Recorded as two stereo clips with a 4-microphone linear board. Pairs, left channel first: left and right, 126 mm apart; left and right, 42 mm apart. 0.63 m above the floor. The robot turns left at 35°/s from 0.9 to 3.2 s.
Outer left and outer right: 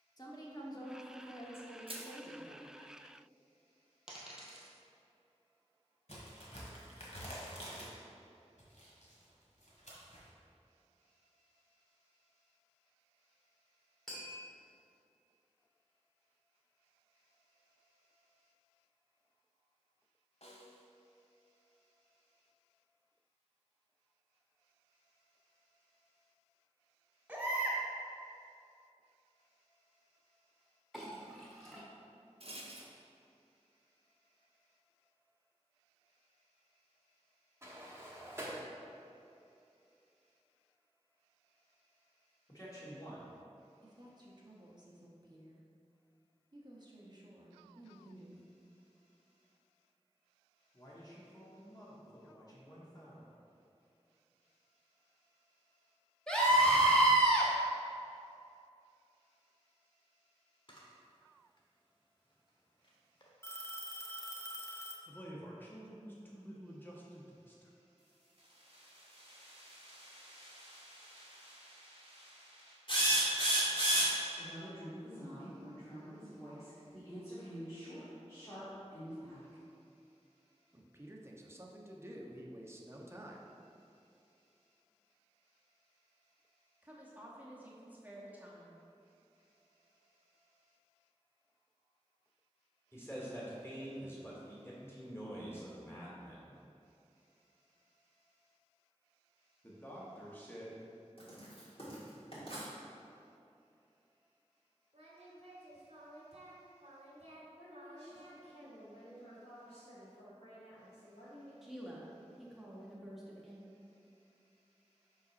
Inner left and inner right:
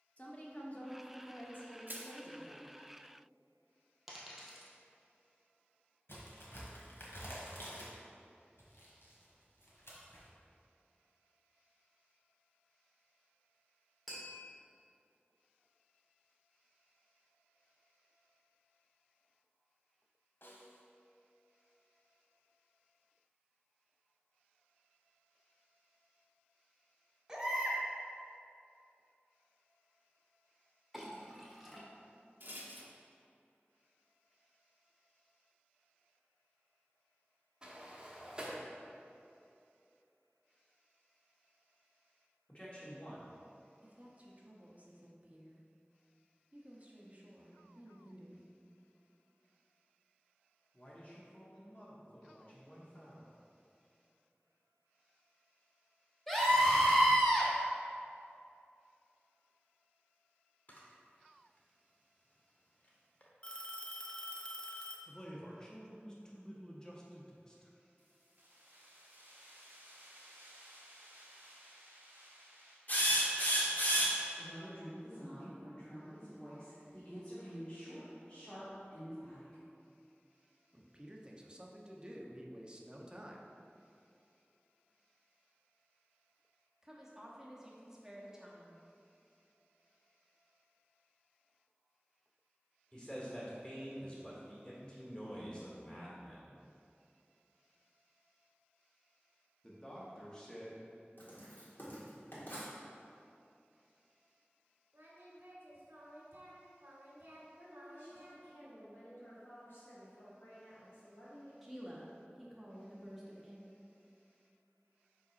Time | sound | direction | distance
0.2 | a woman speaking | 140° left | 1.0 m
1.9 | crushing | 50° right (ahead or behind) | 0.7 m
4.1 | a dropped coin | 5° right (ahead or behind) | 1.3 m
6.1 | a crack | 70° left (ahead or behind) | 1.4 m
8.6 | sawing | 85° left | 1.4 m
14.1 | tapping | 5° left (ahead or behind) | 1.8 m
20.4 | a snare drum | 60° left (ahead or behind) | 0.9 m
27.3 | a baby crying | 10° right (ahead or behind) | 1.3 m
30.9 | a clink | 5° left (ahead or behind) | 1.3 m
32.4 | a rattle | 55° right (ahead or behind) | 0.9 m
37.6 | a sliding door | 20° right (ahead or behind) | 0.9 m
42.5 | a man speaking | 30° left (ahead or behind) | 1.7 m
43.8 | a woman speaking | 35° right (ahead or behind) | 0.9 m
50.7 | a man speaking | 35° left (ahead or behind) | 1.1 m
56.3 | a scream | 5° left (ahead or behind) | 1.0 m
60.7 | a camera shutter | 40° left (ahead or behind) | 1.0 m
63.4 | a phone ringing | 25° left (ahead or behind) | 0.5 m
65.1 | a man speaking | 20° left (ahead or behind) | 0.7 m
68.0 | keys jangling | 55° right (ahead or behind) | 1.6 m
72.9 | a drill | 45° left (ahead or behind) | 1.4 m
74.4 | a woman speaking | 25° left (ahead or behind) | 1.4 m
80.7 | a man speaking | 20° right (ahead or behind) | 0.6 m
86.8 | a woman speaking | 15° right (ahead or behind) | 1.0 m
92.9 | a man speaking | 20° left (ahead or behind) | 2 m
99.6 | a man speaking | 15° left (ahead or behind) | 1.2 m
101.2 | writing | 55° left (ahead or behind) | 1.7 m
104.9 | singing | 60° right (ahead or behind) | 1.4 m
107.6 | a woman speaking | 60° left (ahead or behind) | 2 m
111.6 | a woman speaking | centre (ahead or behind) | 0.8 m